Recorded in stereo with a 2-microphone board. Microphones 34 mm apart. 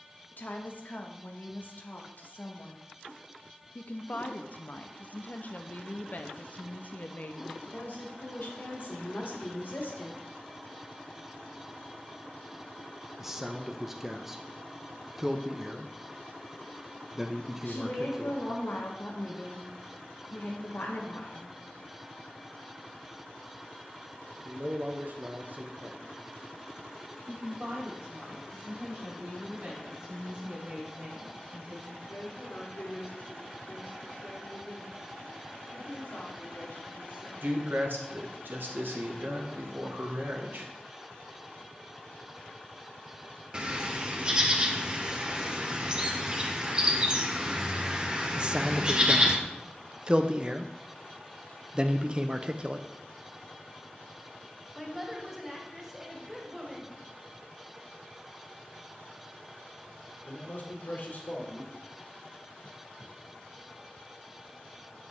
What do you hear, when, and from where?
0.3 s a woman speaking: 65° left (ahead or behind), 1.2 m
3.8 s a woman speaking: 50° left (ahead or behind), 0.5 m
7.6 s a woman speaking: 70° left (ahead or behind), 2 m
13.2 s a man speaking: 10° right (ahead or behind), 0.6 m
17.6 s a woman speaking: 80° left, 1.4 m
24.4 s a man speaking: 50° right (ahead or behind), 1.0 m
27.2 s a woman speaking: 30° right (ahead or behind), 3.5 m
32.0 s a woman speaking: 85° left, 3 m
37.4 s a man speaking: 70° right (ahead or behind), 1.4 m
43.5 s a bird: 30° right (ahead or behind), 1.2 m
48.4 s a man speaking: 30° right (ahead or behind), 0.6 m
54.8 s a woman speaking: 5° right (ahead or behind), 2 m
60.2 s a man speaking: 55° left (ahead or behind), 1.8 m